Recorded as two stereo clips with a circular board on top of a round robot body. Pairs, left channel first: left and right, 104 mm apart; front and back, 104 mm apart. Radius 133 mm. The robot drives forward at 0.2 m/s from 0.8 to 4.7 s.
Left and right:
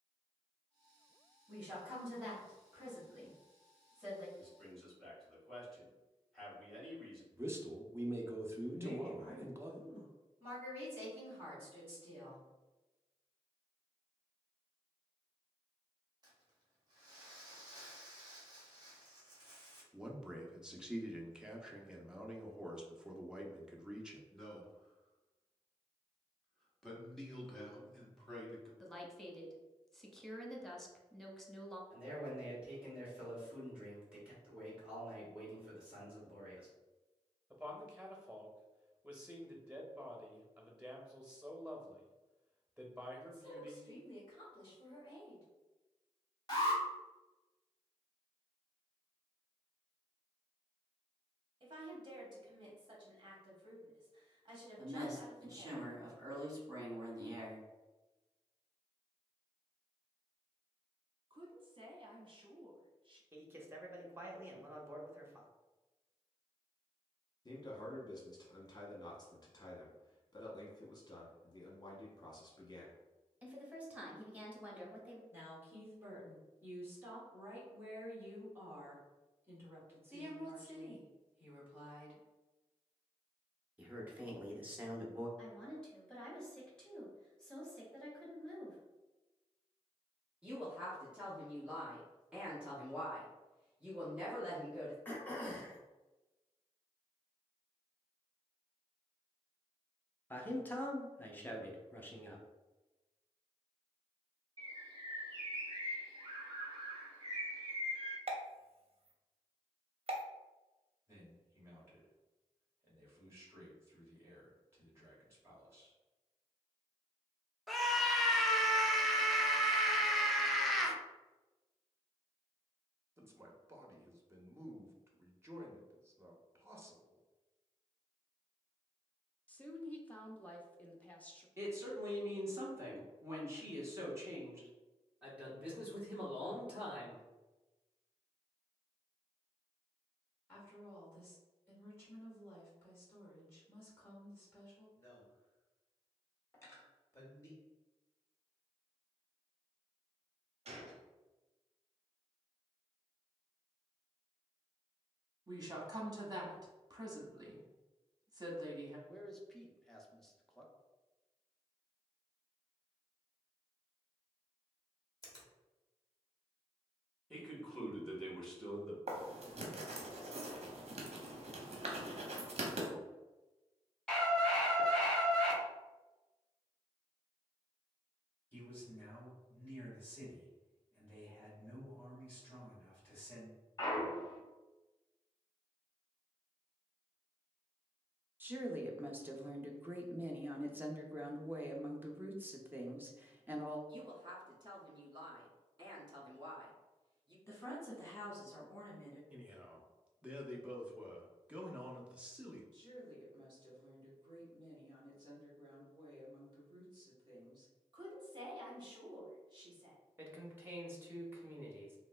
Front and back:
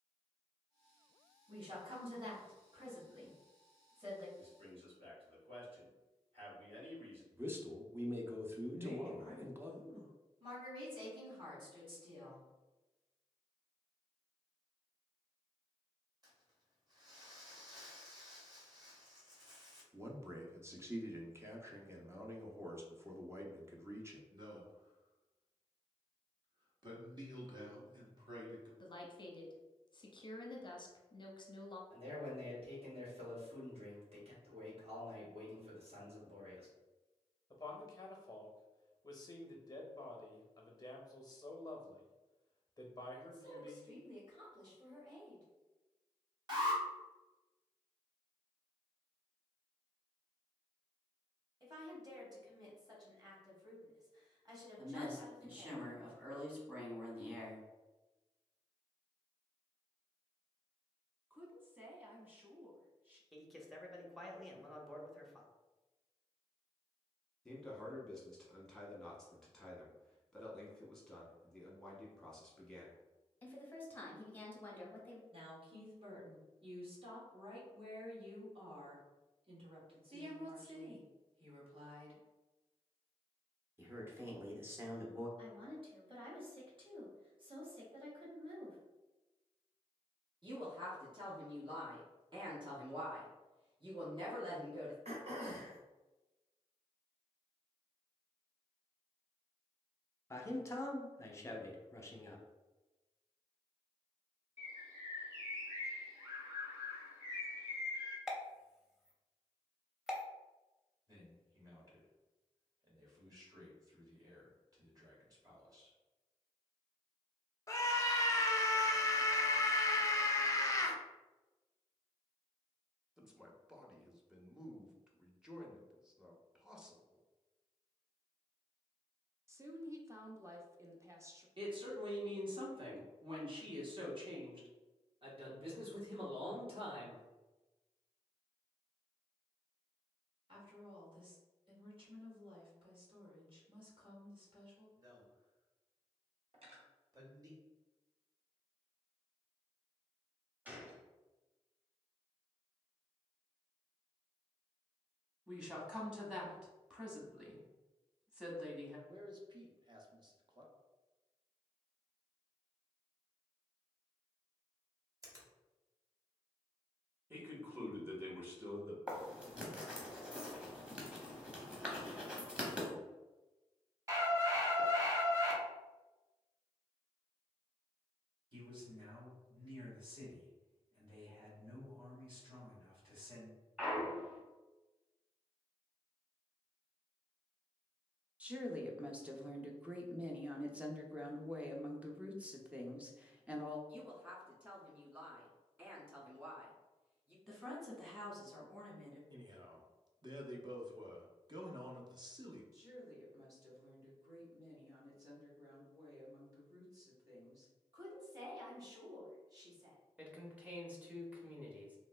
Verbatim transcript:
We shall come to that presently, said Lady. This brings us back to the question. Have we any reason? Bristol, we may go through tomorrow and Gloucester. Marguerite's aching heart stood still. One brave had succeeded in capturing and mounting a horse before the white men could reach him. No. But kneel down and pray to God. The light faded. Secure in the dusk, Noakes no longer. And there, when they had taken their fill of food and drink, they kept awake all night waiting for the sons of Boreas. Upon the catafalque was seen the dead body of a damsel so lovely that by her so beauty... So extremely accomplished for her age. If I had dared to commit such an act of rudeness, I should have... The mist and shimmer of early spring were in the air. Couldn't say, I'm sure. She kissed everybody quietly and went on board with her father. It seemed a harder business to untie the knots than to tie them, but at length it was done, and the unwinding process began. And for the first time, he began to wonder what they... Now, Keith Burton, you stop right where you are, interrupted Susan. The Emerald City, he replied. He heard faintly the sound of boy. I wanted to, but I was sick too, so sick that I couldn't move. You will have to tell him you lied, and tell him why. You will never let him go to... Got him, Tom? I shouted, rushing up. Then he mounted, and they flew straight through the air to the dragon's palace. Since my body has been moved, to rejoin it is not possible. Soon he found life in the pasture. It certainly means something when she is so changed. I've done business with him a long time. After all, this enrichment of life by storage must come with special... No. But neat. We shall come to that presently, said Lady Hen. Where is Pete? Asked Missus Cluck. He concluded that they were still in the... He was now near the city, and they had no army strong enough to send... Surely it must have learned a great many on its underground way among the roots of things, and all... You will have to tell him you lied, and tell him why. You... The fronts of the houses are ornamented... Anyhow, there they both were, going on at the silly... Surely it must have learned a great many on its underground way among the roots of things. Couldn't say, I'm sure, she said. It contains two communities.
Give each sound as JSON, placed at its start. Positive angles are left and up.
{"t": 1.5, "sound": "a woman speaking", "azimuth_deg": -170, "distance_m": 1.6}
{"t": 4.4, "sound": "a man speaking", "azimuth_deg": 175, "distance_m": 1.7}
{"t": 7.3, "sound": "a man speaking", "azimuth_deg": -130, "distance_m": 0.7}
{"t": 8.7, "sound": "a woman speaking", "azimuth_deg": -165, "distance_m": 1.8}
{"t": 10.4, "sound": "a woman speaking", "azimuth_deg": -155, "distance_m": 2.0}
{"t": 16.2, "sound": "crumpling", "azimuth_deg": -135, "distance_m": 1.3}
{"t": 19.9, "sound": "a man speaking", "azimuth_deg": -165, "distance_m": 0.7}
{"t": 24.3, "sound": "a man speaking", "azimuth_deg": 175, "distance_m": 1.3}
{"t": 28.8, "sound": "a woman speaking", "azimuth_deg": 5, "distance_m": 0.9}
{"t": 31.9, "sound": "a man speaking", "azimuth_deg": -170, "distance_m": 1.9}
{"t": 37.5, "sound": "a man speaking", "azimuth_deg": -20, "distance_m": 0.7}
{"t": 43.2, "sound": "a woman speaking", "azimuth_deg": 140, "distance_m": 1.5}
{"t": 46.5, "sound": "an alarm", "azimuth_deg": 140, "distance_m": 1.4}
{"t": 51.6, "sound": "a woman speaking", "azimuth_deg": -130, "distance_m": 1.5}
{"t": 54.8, "sound": "a man speaking", "azimuth_deg": -115, "distance_m": 1.5}
{"t": 61.3, "sound": "a woman speaking", "azimuth_deg": -110, "distance_m": 1.2}
{"t": 63.3, "sound": "a man speaking", "azimuth_deg": -85, "distance_m": 0.9}
{"t": 67.5, "sound": "a man speaking", "azimuth_deg": 85, "distance_m": 0.9}
{"t": 73.4, "sound": "a woman speaking", "azimuth_deg": -35, "distance_m": 1.0}
{"t": 75.3, "sound": "a woman speaking", "azimuth_deg": -155, "distance_m": 1.6}
{"t": 80.1, "sound": "a woman speaking", "azimuth_deg": -165, "distance_m": 1.5}
{"t": 83.8, "sound": "a man speaking", "azimuth_deg": -145, "distance_m": 1.0}
{"t": 85.4, "sound": "a woman speaking", "azimuth_deg": 170, "distance_m": 1.9}
{"t": 90.4, "sound": "a woman speaking", "azimuth_deg": -165, "distance_m": 1.0}
{"t": 95.0, "sound": "throat clearing", "azimuth_deg": 165, "distance_m": 0.8}
{"t": 100.3, "sound": "a man speaking", "azimuth_deg": 35, "distance_m": 0.8}
{"t": 104.6, "sound": "a bird", "azimuth_deg": -125, "distance_m": 1.3}
{"t": 108.3, "sound": "a pop", "azimuth_deg": -95, "distance_m": 0.7}
{"t": 111.1, "sound": "a man speaking", "azimuth_deg": -145, "distance_m": 1.6}
{"t": 117.7, "sound": "a scream", "azimuth_deg": 0, "distance_m": 0.7}
{"t": 123.2, "sound": "a man speaking", "azimuth_deg": -105, "distance_m": 0.8}
{"t": 129.5, "sound": "a woman speaking", "azimuth_deg": 155, "distance_m": 0.7}
{"t": 131.6, "sound": "a woman speaking", "azimuth_deg": -150, "distance_m": 1.2}
{"t": 135.2, "sound": "a man speaking", "azimuth_deg": -165, "distance_m": 1.7}
{"t": 140.5, "sound": "a woman speaking", "azimuth_deg": 160, "distance_m": 1.5}
{"t": 145.0, "sound": "a man speaking", "azimuth_deg": 145, "distance_m": 1.5}
{"t": 146.5, "sound": "cutlery clinking", "azimuth_deg": 155, "distance_m": 1.1}
{"t": 150.7, "sound": "a gunshot", "azimuth_deg": -105, "distance_m": 0.7}
{"t": 155.5, "sound": "a woman speaking", "azimuth_deg": -105, "distance_m": 1.2}
{"t": 159.1, "sound": "a man speaking", "azimuth_deg": 175, "distance_m": 0.8}
{"t": 165.2, "sound": "a finger snap", "azimuth_deg": 135, "distance_m": 1.4}
{"t": 167.3, "sound": "a man speaking", "azimuth_deg": 165, "distance_m": 1.3}
{"t": 169.1, "sound": "writing", "azimuth_deg": -100, "distance_m": 0.7}
{"t": 174.1, "sound": "a scream", "azimuth_deg": 165, "distance_m": 1.2}
{"t": 178.5, "sound": "a man speaking", "azimuth_deg": 165, "distance_m": 1.9}
{"t": 183.8, "sound": "a clunk", "azimuth_deg": 105, "distance_m": 1.0}
{"t": 188.4, "sound": "a woman speaking", "azimuth_deg": -125, "distance_m": 0.7}
{"t": 193.9, "sound": "a woman speaking", "azimuth_deg": -115, "distance_m": 1.5}
{"t": 197.5, "sound": "a woman speaking", "azimuth_deg": 90, "distance_m": 1.3}
{"t": 199.3, "sound": "a man speaking", "azimuth_deg": -165, "distance_m": 0.8}
{"t": 202.7, "sound": "a woman speaking", "azimuth_deg": -130, "distance_m": 1.7}
{"t": 207.9, "sound": "a woman speaking", "azimuth_deg": -130, "distance_m": 1.6}
{"t": 210.2, "sound": "a man speaking", "azimuth_deg": -125, "distance_m": 1.0}